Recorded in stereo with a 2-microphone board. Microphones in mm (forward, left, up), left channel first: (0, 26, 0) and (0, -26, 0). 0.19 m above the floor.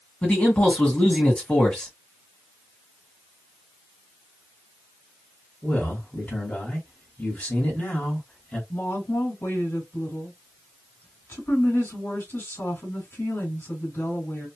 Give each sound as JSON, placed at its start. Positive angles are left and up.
{"t": 0.2, "sound": "a man speaking", "side_deg": 25, "distance_m": 1.8}
{"t": 5.6, "sound": "a man speaking", "side_deg": 30, "distance_m": 1.9}
{"t": 8.7, "sound": "a woman speaking", "side_deg": 45, "distance_m": 2.0}